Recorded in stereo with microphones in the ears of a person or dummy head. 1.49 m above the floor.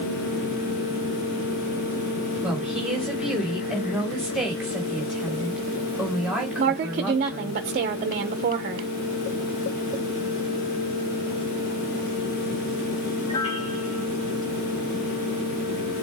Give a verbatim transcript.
Well, he is a beauty and no mistake, said the attendant. Only I'd Margaret could do nothing but stare at the man before her.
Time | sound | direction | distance
2.4 | a woman speaking | 5° right (ahead or behind) | 4 m
6.6 | a woman speaking | 50° right (ahead or behind) | 0.9 m
13.3 | a piano | 25° left (ahead or behind) | 3 m